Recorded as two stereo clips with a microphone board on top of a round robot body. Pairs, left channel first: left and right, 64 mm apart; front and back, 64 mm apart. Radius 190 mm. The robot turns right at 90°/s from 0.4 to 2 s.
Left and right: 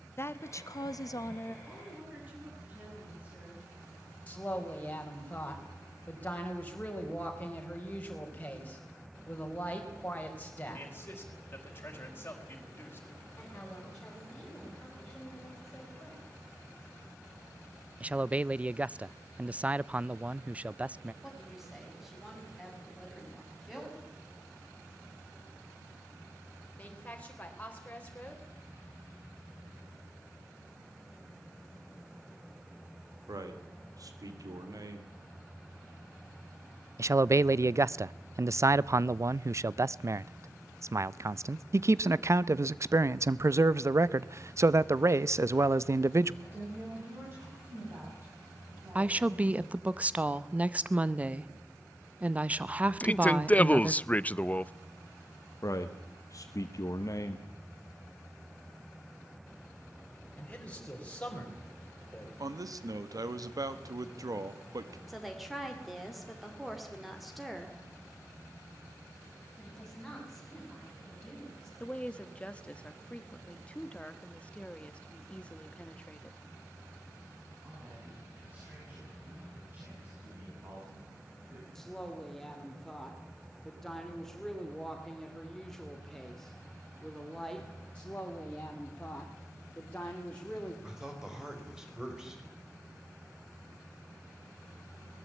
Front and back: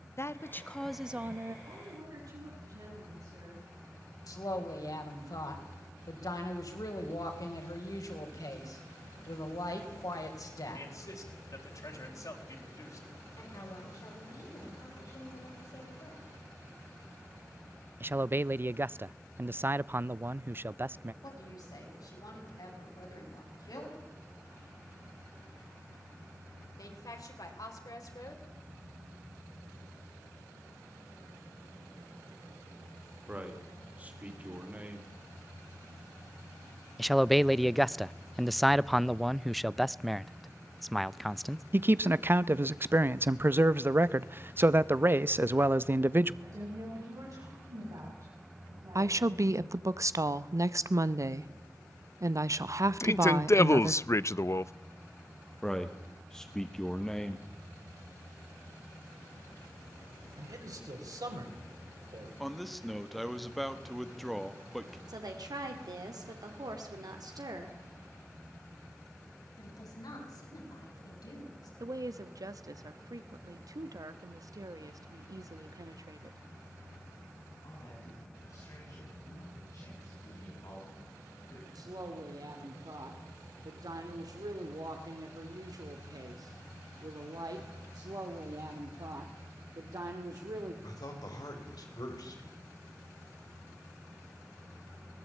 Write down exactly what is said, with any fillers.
that which causes honor to answer. Slowly, Adam thought, but Dinah was really walking at her usual pace, with a light, quiet step. They insist that the treasure itself be produced. And how long shall we leave them, accomplishing so quick? I shall obey Lady Augusta, and decide upon the one who shall best marry. What did you say? She wanted to have her brother-in-law killed? Manufactured by Oscar S. Grove? Right. Speak your name. I shall obey Lady Augusta, and decide upon the one who shall best merit it, smiled Constance. He keeps an account of his experience and preserves the record, so that the race, as well as the individual... I shall be at the bookstall next Monday, and I shall have to buy another... Devils, Rachel the Wolf. Right. Speak your name. My head is still summer. On this note, I was about to withdraw, but... So they tried this, but the horse would not stir. But it does not signify what they do. The ways of justice are frequently too dark and mysterious to be easily penetrated. I, a stranger, do not perchance do me harm. Slowly, Adam thought, but Dinah was really walking at her usual pace, with a light. Slowly, Adam thought, but Dinah was really... I thought the heart was first.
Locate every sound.
0.2 s a woman speaking: 40° left, 1.2 m; by 1.6 s 145° left, 1.2 m
1.6 s a woman speaking: 170° left, 10 m; by 3.7 s 160° right, 10 m
4.3 s a woman speaking: 20° left, 4 m
10.7 s a man speaking: 30° left, 4.5 m
13.4 s a woman speaking: 10° left, 5 m
18.0 s a man speaking: 150° right, 0.6 m
21.2 s a woman speaking: 5° right, 8 m
26.8 s a woman speaking: 20° left, 4 m
33.3 s a man speaking: 115° right, 3.5 m
37.0 s a man speaking: 90° right, 0.6 m
41.7 s a man speaking: 130° right, 0.8 m
46.4 s a woman speaking: 145° right, 7 m
49.0 s a woman speaking: 155° right, 1.0 m
53.0 s a man speaking: 25° left, 0.7 m
55.6 s a man speaking: 80° left, 1.4 m
60.4 s a man speaking: 160° left, 4.5 m
62.4 s a man speaking: 90° right, 1.7 m
65.1 s a woman speaking: straight behind, 2.5 m
69.6 s a woman speaking: 5° left, 6.5 m
71.8 s a woman speaking: 160° left, 1.4 m
77.6 s a man speaking: 35° right, 8.5 m
81.8 s a woman speaking: 175° left, 3 m
88.0 s a woman speaking: 160° left, 2.5 m
90.8 s a man speaking: 10° right, 4.5 m